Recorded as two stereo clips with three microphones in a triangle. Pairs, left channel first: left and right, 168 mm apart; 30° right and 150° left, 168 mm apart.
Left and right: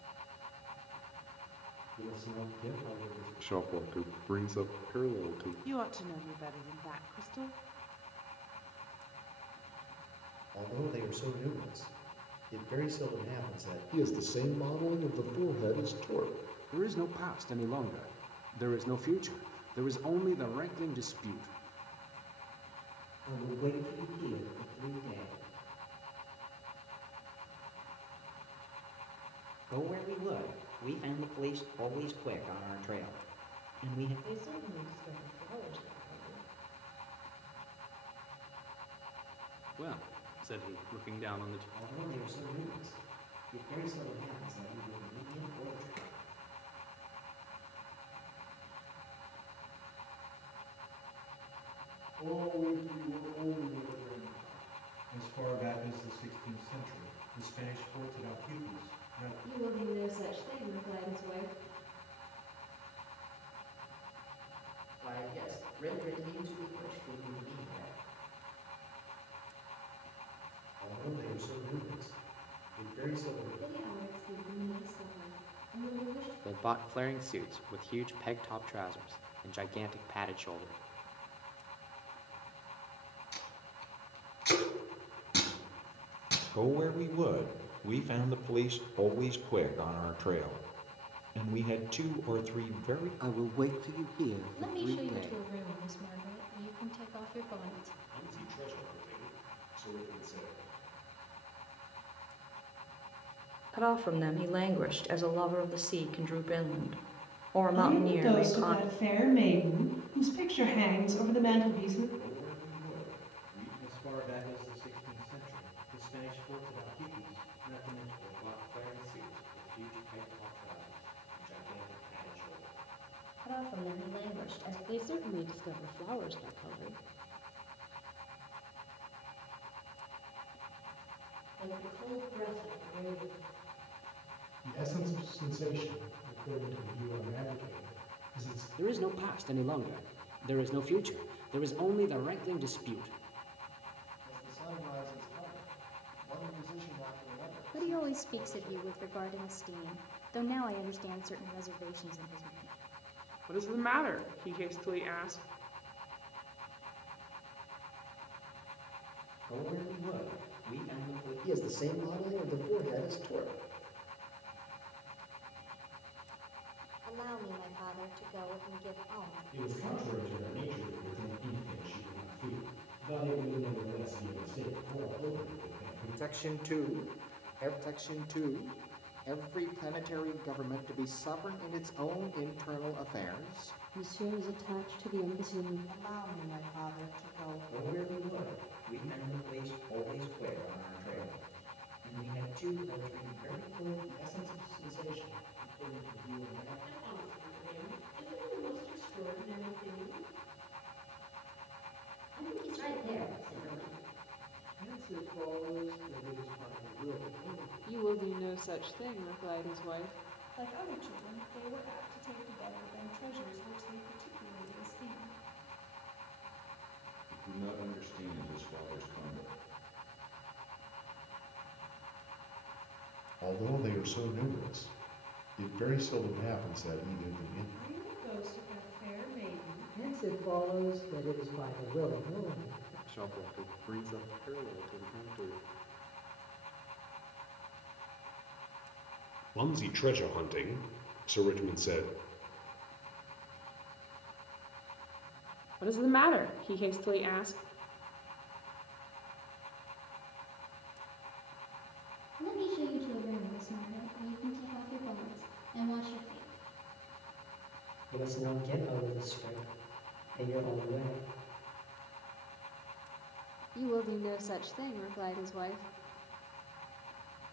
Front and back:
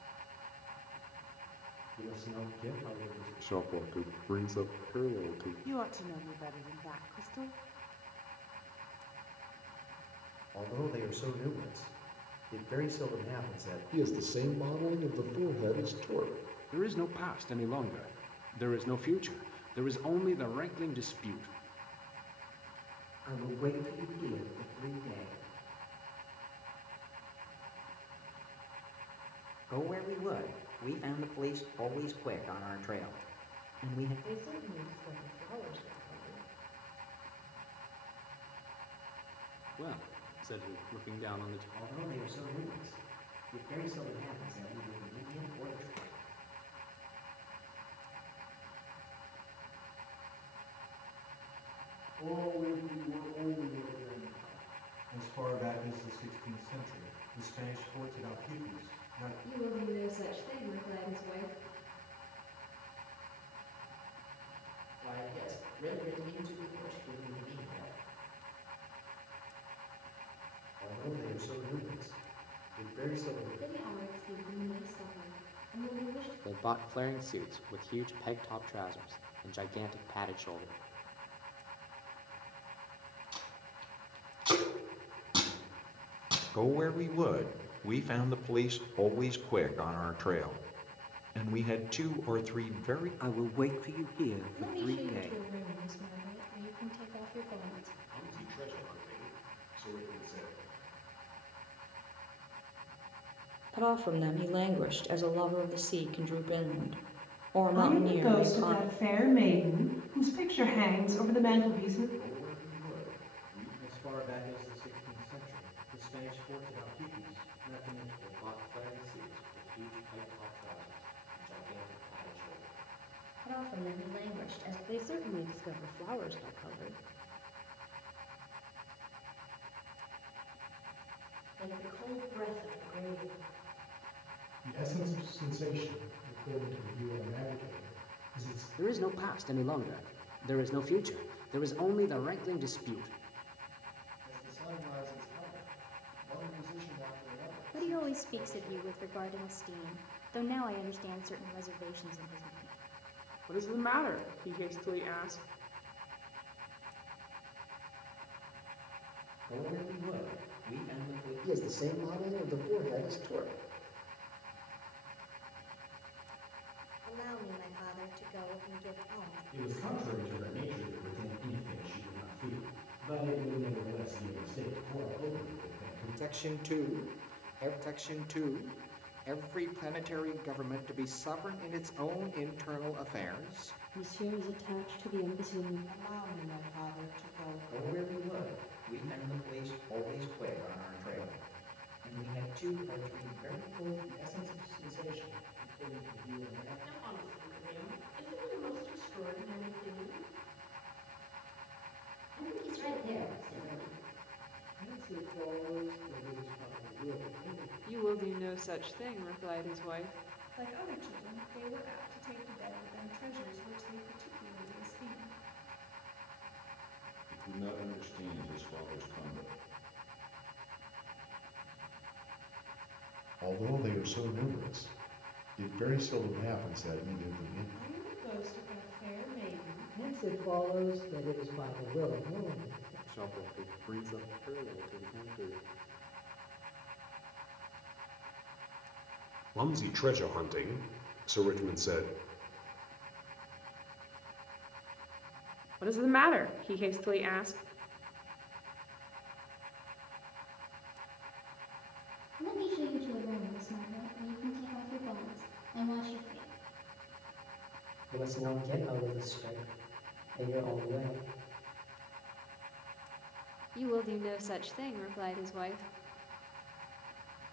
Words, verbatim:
Shopwalker brings up parallel to You ought to know me better than that, Crystal. Although they are so numerous, it very seldom happens that he has the same modeling of the forehead as Torp. There is no past any longer. There is no future. There is only the rankling dispute. I will wait for you here for three days. Go where we would, we found the police always quick on our trail. And we have... They certainly discovered flowers that way. Well, said he, looking down on the... Although they are so numerous, it very seldom happens that either the Indian or the trail. Oh, if we were only looking as far back as the sixteenth century, the Spanish forts at Alcucas. Not... You will do no such thing, McLeod's wife. Why, yes, render it into English for you to mean here. Although they are so numerous, it very seldom... They bought flaring suits with huge peg-top trousers and gigantic padded shoulders. Go where we would, we found the police always quick on our trail. And we had two or three very... I will wait for you here for Let three days. Let me show you to a room, Miss Margaret, where you can take off your bonnet. Easy treasure hunting, so it would say. Cut off from them, he languished as a lover of the sea can droop inland, or a mountaineer may pine. I am the ghost of that fair maiden whose picture hangs over the mantelpiece. Go where we would, we as far back as the sixteenth century, the Spanish forts at Alcucas, not to mention the bought flaring suits with huge peg-top trousers and gigantic padded shoulders. Cut off from them, he languished as they certainly discover flowers by color. Like the cold breath of the grave. The essence of sensation, according to the view I'm advocating, is its... There is no past any longer. There is no future. There is only the rankling dispute. As the sun rises higher, one musician after another... But he always speaks of you with regard and esteem, though now I understand certain reservations in his mind. What is the matter? He hastily asked. Go where we would, we found the police... He has the same modeling of the forehead as Torp. Allow me, my father, to go and give alms. It was contrary to her nature to pretend anything she did not feel. But it would nevertheless be a mistake for our own Section two. Section two. Every planetary government to be sovereign in its own internal affairs. Monsieur is attached to the embassy. Allow me, my father, to go. Go where we would. We found the place always quick on our trail. And we had two or three very full essence of sensation. According to you and that. Now, honestly, William, isn't it the most extraordinary thing? I think he's right there, Cinderella. Hence it follows that it is by the will of God. You will do no such thing, replied his wife. Like other children, they were apt to take to bed with them treasures which they particularly esteemed. He could not understand his father's conduct. Although they are so numerous, it very seldom happens that either the in... I am the ghost of that fair maiden. Hence it follows that it is by the will of God. Shopwalker brings up parallel to the counter. Clumsy treasure hunting, Sir Richmond said. What is the matter? He hastily asked. Let me show you to a room, Miss Margaret, where you can take off your bonnet and wash your face. You must now get out of this scrape in your own way. You will do no such thing, replied his wife.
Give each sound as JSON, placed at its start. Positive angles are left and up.
{"t": 2.0, "sound": "a man speaking", "azimuth_deg": 65, "distance_m": 1.9}
{"t": 3.4, "sound": "a man speaking", "azimuth_deg": -15, "distance_m": 0.8}
{"t": 5.7, "sound": "a woman speaking", "azimuth_deg": 15, "distance_m": 0.7}
{"t": 10.5, "sound": "a man speaking", "azimuth_deg": -105, "distance_m": 1.6}
{"t": 13.9, "sound": "a man speaking", "azimuth_deg": 120, "distance_m": 1.4}
{"t": 16.7, "sound": "a man speaking", "azimuth_deg": -105, "distance_m": 0.7}
{"t": 23.2, "sound": "a man speaking", "azimuth_deg": 50, "distance_m": 5.5}
{"t": 29.7, "sound": "a man speaking", "azimuth_deg": -100, "distance_m": 1.2}
{"t": 34.2, "sound": "a woman speaking", "azimuth_deg": -135, "distance_m": 2.5}
{"t": 39.8, "sound": "a man speaking", "azimuth_deg": -15, "distance_m": 0.9}
{"t": 41.8, "sound": "a man speaking", "azimuth_deg": -130, "distance_m": 3.5}
{"t": 46.0, "sound": "chopping", "azimuth_deg": -80, "distance_m": 3.0}
{"t": 52.2, "sound": "a man speaking", "azimuth_deg": -135, "distance_m": 3.5}
{"t": 55.1, "sound": "a man speaking", "azimuth_deg": 80, "distance_m": 4.5}
{"t": 59.4, "sound": "a woman speaking", "azimuth_deg": -40, "distance_m": 4.0}
{"t": 65.0, "sound": "a man speaking", "azimuth_deg": -170, "distance_m": 7.0}
{"t": 70.8, "sound": "a man speaking", "azimuth_deg": -105, "distance_m": 6.0}
{"t": 73.6, "sound": "a woman speaking", "azimuth_deg": -115, "distance_m": 4.5}
{"t": 76.5, "sound": "a man speaking", "azimuth_deg": -10, "distance_m": 0.7}
{"t": 83.3, "sound": "tape being pulled", "azimuth_deg": 90, "distance_m": 1.9}
{"t": 86.5, "sound": "a man speaking", "azimuth_deg": -115, "distance_m": 1.0}
{"t": 93.2, "sound": "a man speaking", "azimuth_deg": -95, "distance_m": 0.7}
{"t": 94.5, "sound": "a woman speaking", "azimuth_deg": 180, "distance_m": 1.8}
{"t": 98.1, "sound": "a man speaking", "azimuth_deg": 50, "distance_m": 4.0}
{"t": 103.7, "sound": "a woman speaking", "azimuth_deg": -170, "distance_m": 1.0}
{"t": 107.8, "sound": "a woman speaking", "azimuth_deg": 45, "distance_m": 3.5}
{"t": 112.2, "sound": "a man speaking", "azimuth_deg": 80, "distance_m": 5.5}
{"t": 113.8, "sound": "a man speaking", "azimuth_deg": 75, "distance_m": 5.0}
{"t": 118.2, "sound": "a man speaking", "azimuth_deg": 90, "distance_m": 4.5}
{"t": 123.4, "sound": "a woman speaking", "azimuth_deg": 140, "distance_m": 2.5}
{"t": 124.9, "sound": "a woman speaking", "azimuth_deg": 45, "distance_m": 0.9}
{"t": 131.6, "sound": "a woman speaking", "azimuth_deg": -130, "distance_m": 6.5}
{"t": 134.6, "sound": "a man speaking", "azimuth_deg": 175, "distance_m": 6.5}
{"t": 138.8, "sound": "a man speaking", "azimuth_deg": -85, "distance_m": 0.9}
{"t": 144.2, "sound": "a man speaking", "azimuth_deg": 145, "distance_m": 3.0}
{"t": 147.7, "sound": "a woman speaking", "azimuth_deg": 35, "distance_m": 0.8}
{"t": 153.5, "sound": "a woman speaking", "azimuth_deg": -10, "distance_m": 0.9}
{"t": 159.5, "sound": "a man speaking", "azimuth_deg": 130, "distance_m": 2.5}
{"t": 161.4, "sound": "a man speaking", "azimuth_deg": 95, "distance_m": 1.9}
{"t": 167.1, "sound": "a woman speaking", "azimuth_deg": -30, "distance_m": 1.5}
{"t": 169.5, "sound": "a man speaking", "azimuth_deg": -125, "distance_m": 5.5}
{"t": 176.2, "sound": "a man speaking", "azimuth_deg": 165, "distance_m": 1.4}
{"t": 177.8, "sound": "a man speaking", "azimuth_deg": 65, "distance_m": 1.0}
{"t": 183.9, "sound": "a woman speaking", "azimuth_deg": -40, "distance_m": 0.8}
{"t": 185.9, "sound": "a woman speaking", "azimuth_deg": 20, "distance_m": 3.5}
{"t": 187.7, "sound": "a man speaking", "azimuth_deg": 60, "distance_m": 7.0}
{"t": 194.1, "sound": "a man speaking", "azimuth_deg": 125, "distance_m": 4.5}
{"t": 196.8, "sound": "a woman speaking", "azimuth_deg": -125, "distance_m": 7.0}
{"t": 202.4, "sound": "a woman speaking", "azimuth_deg": -175, "distance_m": 7.5}
{"t": 204.8, "sound": "a man speaking", "azimuth_deg": 0, "distance_m": 5.0}
{"t": 207.9, "sound": "a woman speaking", "azimuth_deg": 50, "distance_m": 0.9}
{"t": 210.6, "sound": "a woman speaking", "azimuth_deg": 145, "distance_m": 2.5}
{"t": 217.3, "sound": "a man speaking", "azimuth_deg": -80, "distance_m": 2.5}
{"t": 223.4, "sound": "a man speaking", "azimuth_deg": 120, "distance_m": 1.8}
{"t": 227.8, "sound": "a woman speaking", "azimuth_deg": -75, "distance_m": 3.5}
{"t": 229.9, "sound": "a man speaking", "azimuth_deg": 25, "distance_m": 1.6}
{"t": 233.1, "sound": "a man speaking", "azimuth_deg": 15, "distance_m": 1.4}
{"t": 239.6, "sound": "a man speaking", "azimuth_deg": 90, "distance_m": 1.2}
{"t": 245.8, "sound": "a woman speaking", "azimuth_deg": 75, "distance_m": 0.7}
{"t": 252.4, "sound": "a woman speaking", "azimuth_deg": 40, "distance_m": 3.0}
{"t": 258.1, "sound": "a man speaking", "azimuth_deg": 85, "distance_m": 3.0}
{"t": 263.8, "sound": "a woman speaking", "azimuth_deg": 55, "distance_m": 0.7}